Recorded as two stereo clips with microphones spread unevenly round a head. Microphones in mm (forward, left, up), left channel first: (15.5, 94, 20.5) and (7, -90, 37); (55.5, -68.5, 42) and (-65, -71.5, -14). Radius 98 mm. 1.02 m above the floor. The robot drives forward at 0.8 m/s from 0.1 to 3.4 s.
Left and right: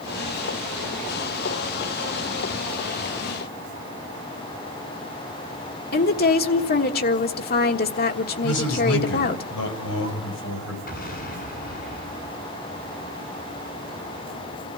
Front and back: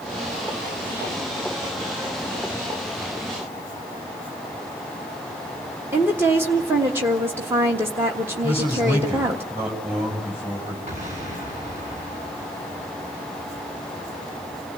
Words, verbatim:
In the days when furniture was defined as that which may this be carried Lincoln, about. Not long before her time.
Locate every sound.
5.9 s a woman speaking: 120° left, 1.5 m
8.4 s a man speaking: 105° left, 5.5 m
10.9 s an explosion: 135° left, 9 m